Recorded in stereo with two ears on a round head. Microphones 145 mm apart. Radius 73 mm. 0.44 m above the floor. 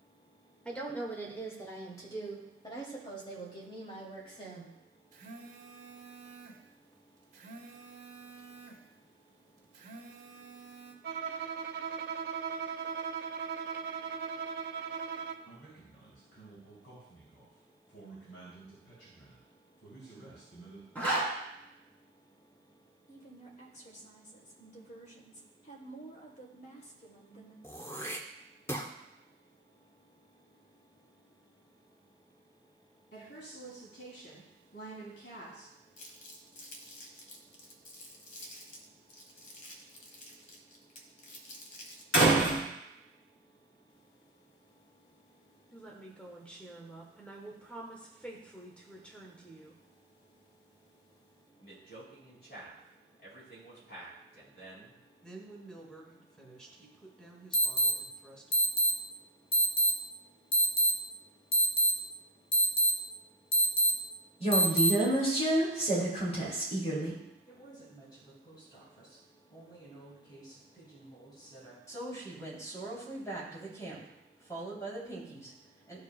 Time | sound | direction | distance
0.7 | a woman speaking | 5° left (ahead or behind) | 1.3 m
5.1 | a phone buzzing | 45° right (ahead or behind) | 1.7 m
11.0 | a violin | 65° right (ahead or behind) | 0.7 m
15.4 | a man speaking | 75° left (ahead or behind) | 3 m
20.9 | a zipper | 10° left (ahead or behind) | 3 m
23.1 | a woman speaking | 45° left (ahead or behind) | 1.7 m
27.6 | throat clearing | 15° left (ahead or behind) | 0.7 m
33.1 | a woman speaking | 70° left (ahead or behind) | 3 m
36.0 | crumpling | 50° left (ahead or behind) | 1.3 m
42.1 | a door slam | 65° left (ahead or behind) | 4 m
45.7 | a woman speaking | 5° left (ahead or behind) | 1.1 m
51.6 | a man speaking | 60° left (ahead or behind) | 3.5 m
55.2 | a woman speaking | 5° left (ahead or behind) | 1.7 m
57.5 | an alarm | 35° left (ahead or behind) | 1.0 m
64.4 | a woman speaking | 40° left (ahead or behind) | 4.5 m
67.5 | a woman speaking | 30° left (ahead or behind) | 3 m
71.9 | a woman speaking | 20° left (ahead or behind) | 2.5 m